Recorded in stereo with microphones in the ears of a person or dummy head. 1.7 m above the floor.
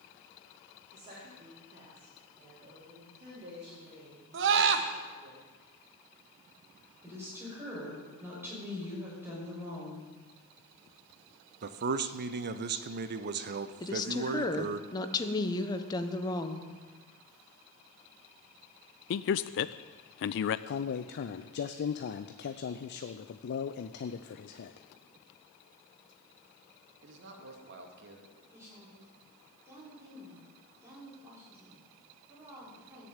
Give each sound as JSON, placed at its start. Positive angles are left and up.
{"t": 0.9, "sound": "a woman speaking", "side_deg": -30, "distance_m": 4.5}
{"t": 4.3, "sound": "a scream", "side_deg": -60, "distance_m": 1.4}
{"t": 7.0, "sound": "a woman speaking", "side_deg": -10, "distance_m": 6.0}
{"t": 11.6, "sound": "a man speaking", "side_deg": -50, "distance_m": 0.9}
{"t": 13.8, "sound": "a woman speaking", "side_deg": 20, "distance_m": 1.1}
{"t": 19.1, "sound": "a man speaking", "side_deg": 55, "distance_m": 0.6}
{"t": 20.7, "sound": "a man speaking", "side_deg": 60, "distance_m": 0.6}
{"t": 27.0, "sound": "a man speaking", "side_deg": -60, "distance_m": 2.5}
{"t": 28.5, "sound": "a woman speaking", "side_deg": -10, "distance_m": 6.0}